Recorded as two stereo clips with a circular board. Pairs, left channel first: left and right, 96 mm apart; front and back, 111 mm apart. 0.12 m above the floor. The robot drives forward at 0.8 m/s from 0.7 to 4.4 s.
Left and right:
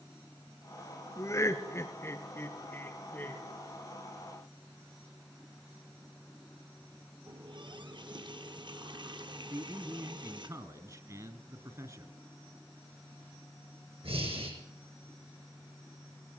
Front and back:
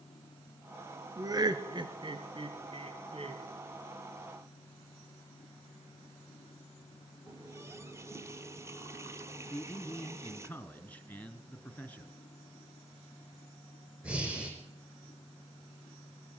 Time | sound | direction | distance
1.2 | laughter | 135° left | 2 m
7.3 | a running tap | 120° right | 1.8 m
9.5 | a man speaking | 65° right | 1.5 m
14.0 | breathing | 100° right | 4.5 m